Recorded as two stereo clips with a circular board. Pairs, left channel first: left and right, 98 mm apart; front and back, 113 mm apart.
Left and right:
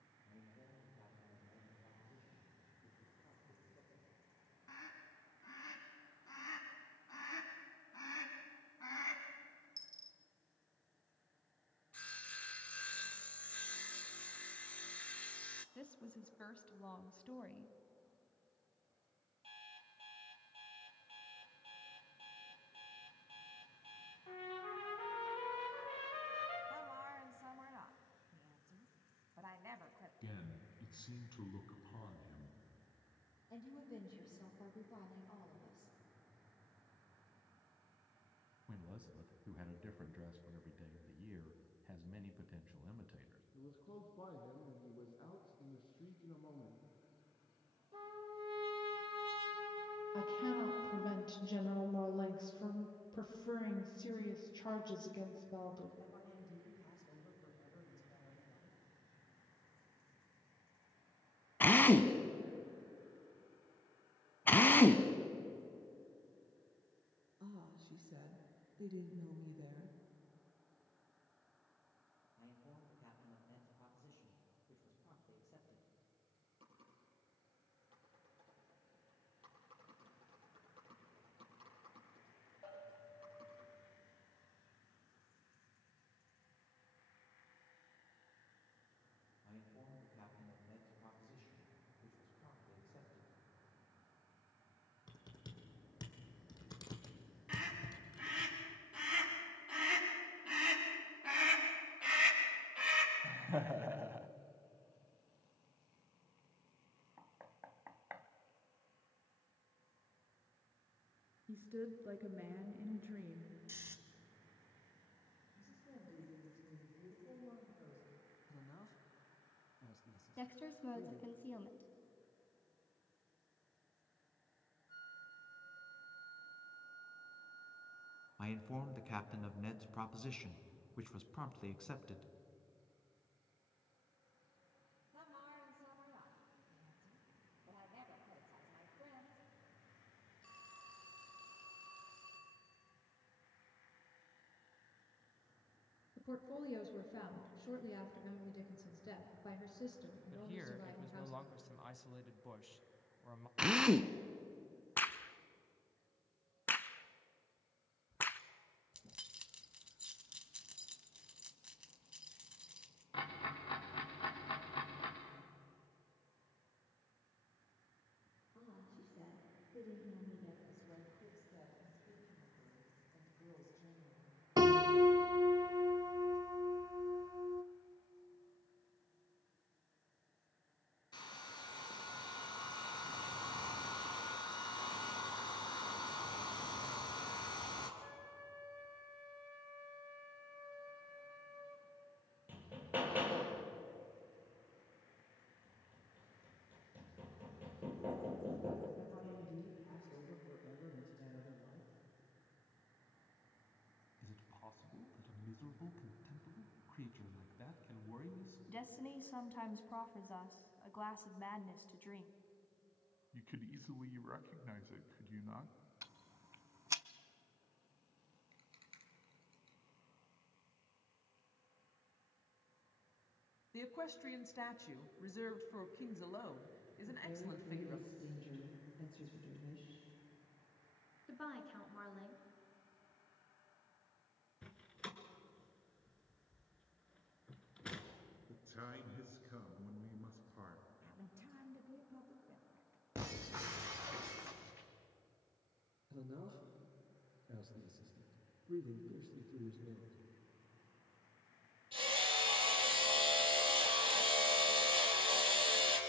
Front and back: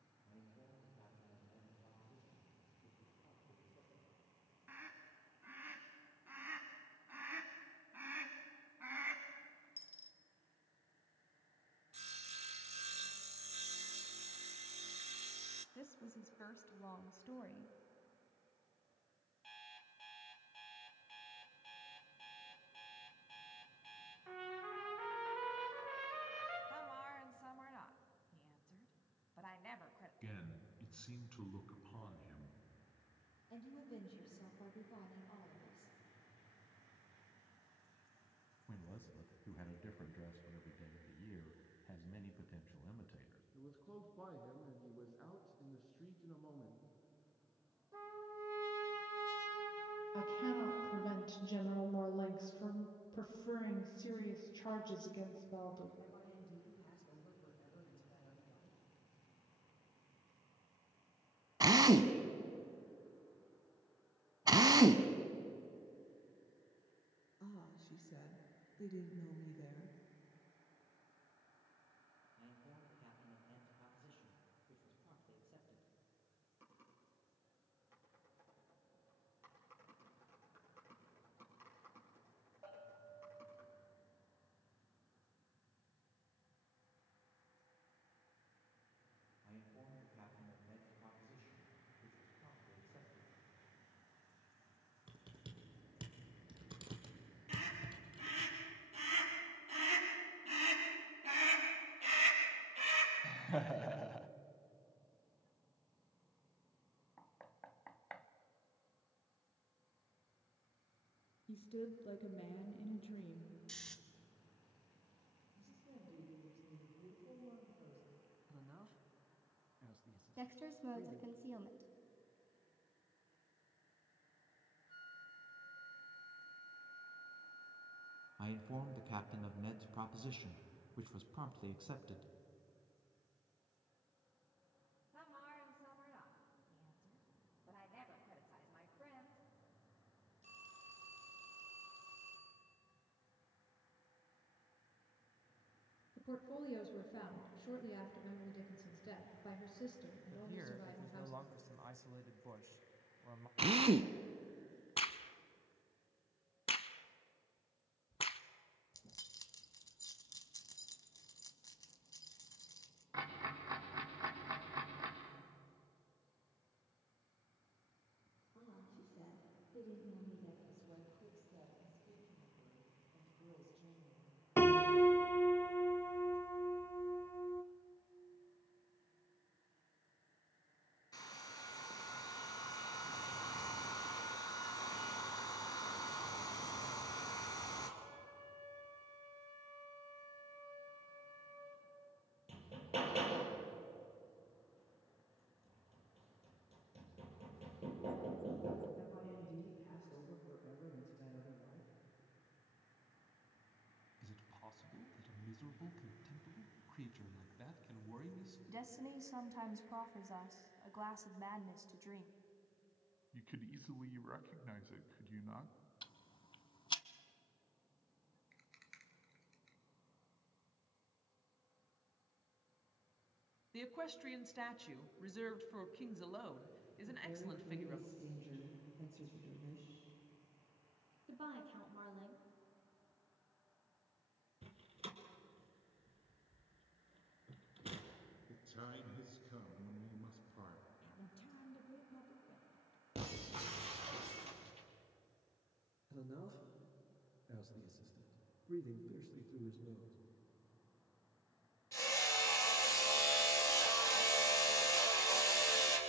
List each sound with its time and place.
0.2 s a man speaking: 60° left, 7 m; by 4.1 s 40° left, 8.5 m
4.7 s a scream: 115° left, 1.6 m
9.8 s a dropped coin: 30° right, 1.0 m
11.9 s sawing: 165° left, 0.6 m
15.8 s a woman speaking: 35° left, 1.1 m
19.4 s an alarm clock: 90° right, 3 m
24.3 s a trumpet: 95° left, 6 m
26.7 s a woman speaking: 75° right, 1.3 m
30.2 s a man speaking: 80° left, 2.5 m
33.5 s a woman speaking: 45° left, 6 m
38.7 s a man speaking: 35° right, 1.2 m
43.5 s a man speaking: 85° left, 1.9 m
47.9 s a trumpet: 120° right, 6 m
50.1 s a woman speaking: 50° left, 4 m
56.0 s a man speaking: 45° left, 9 m
61.6 s a drill: 150° left, 1.0 m
67.4 s a woman speaking: 55° right, 3 m
72.4 s a man speaking: 145° left, 6 m
76.6 s typing on a keyboard: 110° right, 5.5 m
82.6 s a bell: 125° left, 9 m
89.4 s a man speaking: 110° left, 8 m
95.1 s typing on a keyboard: 135° left, 2 m
97.5 s a scream: 170° right, 6 m
103.2 s laughter: 80° right, 1.0 m
107.2 s knocking: 70° right, 0.9 m
111.5 s a woman speaking: 25° right, 2.5 m
113.7 s snoring: 80° right, 1.1 m
115.5 s a woman speaking: 155° left, 7.5 m
118.5 s a man speaking: 110° left, 1.3 m
120.4 s a woman speaking: 135° left, 1.1 m
124.9 s a flute: 45° left, 1.0 m
128.4 s a man speaking: 170° left, 1.5 m
135.1 s a woman speaking: 100° right, 5 m
140.4 s a phone ringing: 170° left, 4 m
146.2 s a woman speaking: 45° left, 3 m
150.3 s a man speaking: straight behind, 1.0 m
153.6 s a drill: 170° right, 0.7 m
155.0 s a crack: 20° left, 0.6 m
158.9 s keys jangling: 15° right, 0.9 m
163.1 s ticking: 120° left, 3.5 m
168.6 s a woman speaking: 45° left, 5 m
170.6 s a woman speaking: 150° left, 8 m
174.6 s a piano: 65° right, 0.9 m
181.1 s a hair dryer: 55° left, 2 m
188.0 s a flute: 170° right, 10 m
192.5 s hammering: 160° right, 3.5 m
199.0 s a man speaking: 65° left, 5 m
204.2 s a man speaking: 95° left, 1.6 m
208.7 s a woman speaking: 145° left, 1.4 m
213.3 s a man speaking: 125° right, 1.1 m
216.0 s ticking: 35° right, 0.5 m
218.5 s a rattle: 90° right, 2 m
223.7 s a woman speaking: 95° left, 1.1 m
227.1 s a woman speaking: 115° left, 3.5 m
231.3 s a woman speaking: 175° left, 2.5 m
234.6 s a door slam: 170° left, 1.9 m
238.5 s a man speaking: 150° right, 2.5 m
241.0 s a woman speaking: 25° right, 3 m
243.2 s breaking glass: 155° right, 4.5 m
246.1 s a man speaking: 125° right, 3.5 m
251.9 s hammering: 65° right, 4 m